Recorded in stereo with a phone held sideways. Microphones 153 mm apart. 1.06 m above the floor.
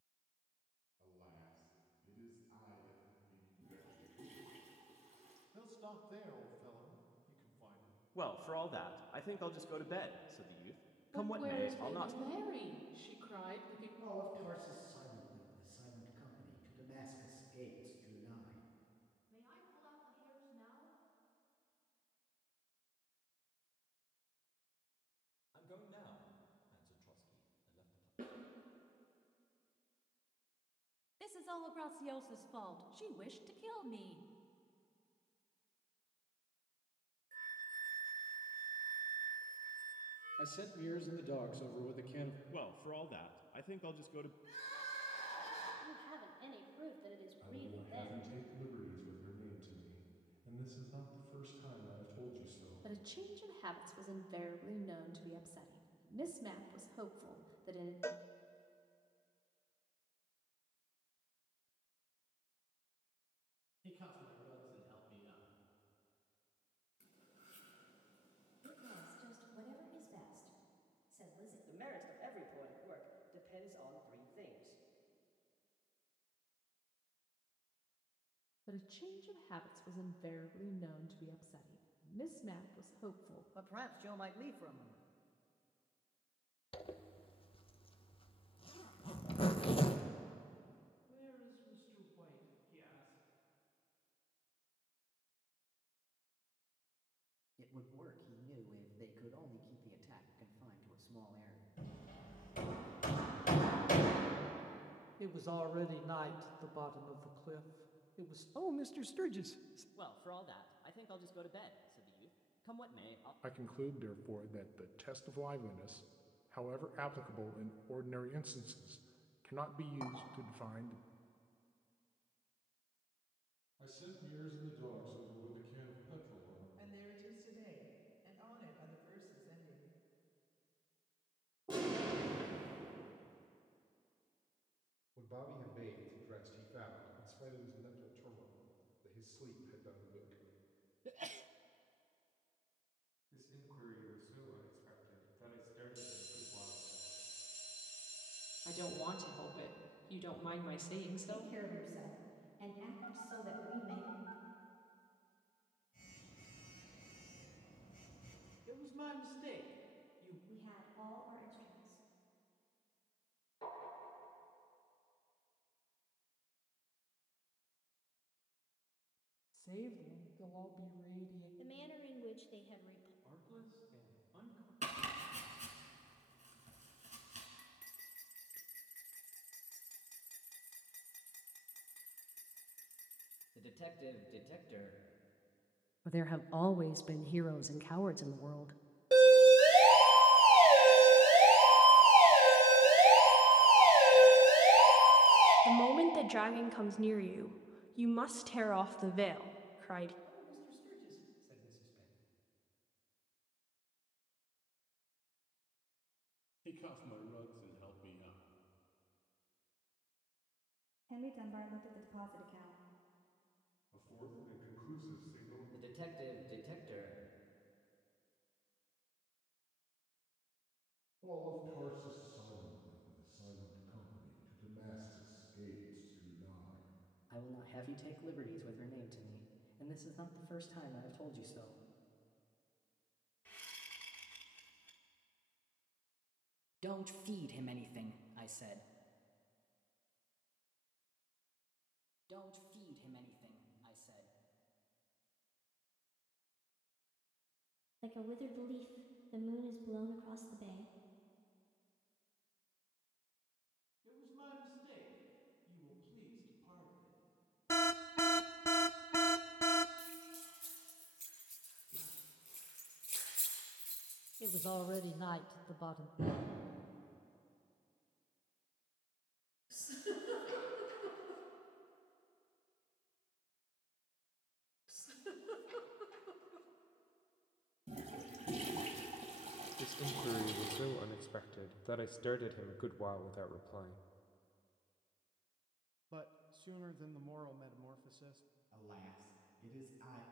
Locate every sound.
1.0 s a man speaking: 65° right (ahead or behind), 5 m
3.6 s a toilet flushing: 55° right (ahead or behind), 3.5 m
5.5 s a man speaking: 40° right (ahead or behind), 4.5 m
8.2 s a man speaking: 25° left (ahead or behind), 1.1 m
11.1 s a woman speaking: 35° right (ahead or behind), 3 m
14.0 s a man speaking: 80° right, 9.5 m
19.3 s a woman speaking: 10° right (ahead or behind), 9 m
25.5 s a man speaking: 30° left (ahead or behind), 4.5 m
28.2 s a snare drum: 70° right (ahead or behind), 6.5 m
31.2 s a woman speaking: centre (ahead or behind), 1.4 m
37.3 s a flute: 65° right (ahead or behind), 0.7 m
40.4 s a man speaking: 75° left (ahead or behind), 2 m
42.5 s a man speaking: 70° left (ahead or behind), 0.6 m
44.4 s crying: 50° left (ahead or behind), 5 m
45.8 s a woman speaking: 40° right (ahead or behind), 2.5 m
47.4 s a man speaking: 60° right (ahead or behind), 7 m
52.8 s a woman speaking: 30° right (ahead or behind), 1.7 m
58.0 s a cowbell: 15° left (ahead or behind), 0.5 m
63.8 s a man speaking: 65° right (ahead or behind), 9.5 m
67.0 s cutlery clinking: 55° left (ahead or behind), 7.5 m
68.6 s a woman speaking: 65° right (ahead or behind), 8 m
71.7 s a man speaking: 75° right (ahead or behind), 3.5 m
78.7 s a woman speaking: 25° left (ahead or behind), 0.9 m
83.5 s a man speaking: 15° right (ahead or behind), 1.3 m
86.7 s a zipper: 40° left (ahead or behind), 0.9 m
91.1 s a woman speaking: 15° right (ahead or behind), 9.5 m
97.6 s a man speaking: 25° right (ahead or behind), 2 m
101.8 s hammering: 70° left (ahead or behind), 4.5 m
105.2 s a man speaking: 25° right (ahead or behind), 1.4 m
108.5 s a man speaking: centre (ahead or behind), 0.7 m
110.0 s a man speaking: 30° left (ahead or behind), 1.0 m
113.4 s a man speaking: 10° right (ahead or behind), 1.0 m
120.0 s a clink: 55° left (ahead or behind), 3.5 m
123.8 s a man speaking: 40° right (ahead or behind), 7 m
126.8 s a woman speaking: 40° right (ahead or behind), 8 m
131.7 s an explosion: 30° right (ahead or behind), 3 m
135.2 s a man speaking: 55° right (ahead or behind), 4 m
141.1 s a sneeze: 55° right (ahead or behind), 0.7 m
143.3 s a man speaking: 20° right (ahead or behind), 6.5 m
145.9 s a bell: 40° left (ahead or behind), 7 m
148.7 s a woman speaking: 35° left (ahead or behind), 2.5 m
151.2 s a woman speaking: 50° right (ahead or behind), 7 m
153.0 s a phone buzzing: 65° left (ahead or behind), 5.5 m
158.7 s a woman speaking: 80° right, 3.5 m
160.5 s a woman speaking: 50° right (ahead or behind), 9 m
163.6 s tapping: 35° left (ahead or behind), 7 m
169.5 s a woman speaking: 25° left (ahead or behind), 1.7 m
171.6 s a woman speaking: 45° left (ahead or behind), 1.3 m
173.2 s a man speaking: 35° right (ahead or behind), 3 m
174.8 s chopping: 55° right (ahead or behind), 3 m
177.6 s cutlery clinking: 55° left (ahead or behind), 1.9 m
183.6 s a man speaking: 45° left (ahead or behind), 1.8 m
186.1 s a woman speaking: 15° left (ahead or behind), 0.6 m
189.1 s a siren: 30° right (ahead or behind), 4 m; by 195.6 s 70° right (ahead or behind), 4.5 m
195.7 s a woman speaking: centre (ahead or behind), 1.0 m
200.2 s a man speaking: 35° right (ahead or behind), 5 m
206.7 s a man speaking: 60° left (ahead or behind), 2 m
211.1 s a woman speaking: 55° right (ahead or behind), 1.5 m
213.9 s a man speaking: 45° left (ahead or behind), 8 m
215.7 s a man speaking: 40° right (ahead or behind), 3.5 m
221.2 s a man speaking: 75° right (ahead or behind), 5.5 m
227.3 s a man speaking: 30° left (ahead or behind), 2 m
233.4 s a whoosh: 15° left (ahead or behind), 1.8 m
236.8 s a man speaking: 65° right (ahead or behind), 1.0 m
242.3 s a man speaking: 35° right (ahead or behind), 2.0 m
248.0 s a woman speaking: 45° right (ahead or behind), 1.6 m
254.0 s a woman speaking: 45° right (ahead or behind), 9 m
257.7 s an alarm: 20° left (ahead or behind), 0.6 m
260.0 s keys jangling: 60° left (ahead or behind), 8.5 m
264.4 s a man speaking: 30° left (ahead or behind), 0.8 m
266.2 s a thud: 75° right (ahead or behind), 2.5 m
269.7 s a giggle: 80° right, 6 m
274.9 s a giggle: 10° right (ahead or behind), 2 m
277.9 s a toilet flushing: 55° right (ahead or behind), 1.8 m
279.8 s a man speaking: 35° left (ahead or behind), 0.8 m
286.1 s a man speaking: 30° right (ahead or behind), 0.8 m
288.7 s a man speaking: 70° right (ahead or behind), 6 m